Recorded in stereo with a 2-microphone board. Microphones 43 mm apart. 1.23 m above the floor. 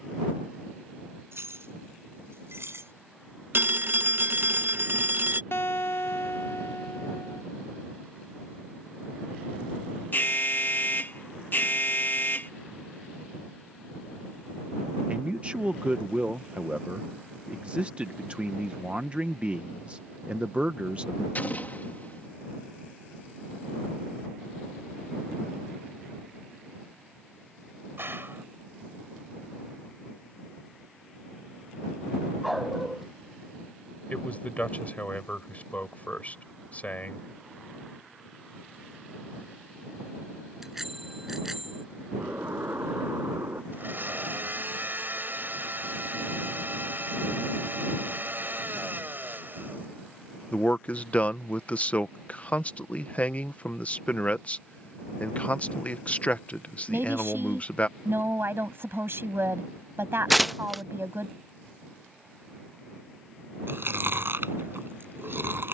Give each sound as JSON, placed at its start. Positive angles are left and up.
{"t": 1.3, "sound": "keys jangling", "side_deg": -85}
{"t": 3.5, "sound": "a phone ringing", "side_deg": -60}
{"t": 5.5, "sound": "a guitar", "side_deg": 65}
{"t": 10.1, "sound": "an alarm", "side_deg": 55}
{"t": 15.1, "sound": "a man speaking", "side_deg": -30}
{"t": 21.4, "sound": "an explosion", "side_deg": 45}
{"t": 28.0, "sound": "a gunshot", "side_deg": -65}
{"t": 32.4, "sound": "a dog barking", "side_deg": -5}
{"t": 34.1, "sound": "a man speaking", "side_deg": 35}
{"t": 40.6, "sound": "a bicycle bell", "side_deg": -10}
{"t": 42.1, "sound": "an explosion", "side_deg": -75}
{"t": 43.7, "sound": "a blender", "side_deg": -55}
{"t": 50.5, "sound": "a man speaking", "side_deg": 35}
{"t": 56.9, "sound": "a woman speaking", "side_deg": -65}
{"t": 60.3, "sound": "tearing paper", "side_deg": -5}
{"t": 63.7, "sound": "chewing", "side_deg": -65}